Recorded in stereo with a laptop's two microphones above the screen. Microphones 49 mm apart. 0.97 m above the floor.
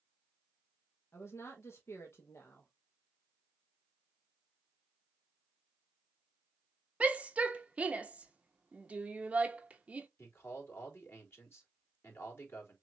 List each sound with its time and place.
1.1 s a woman speaking: 65° left (ahead or behind), 1.0 m
7.0 s a shout: 30° right (ahead or behind), 0.8 m
10.2 s a man speaking: 55° left (ahead or behind), 3 m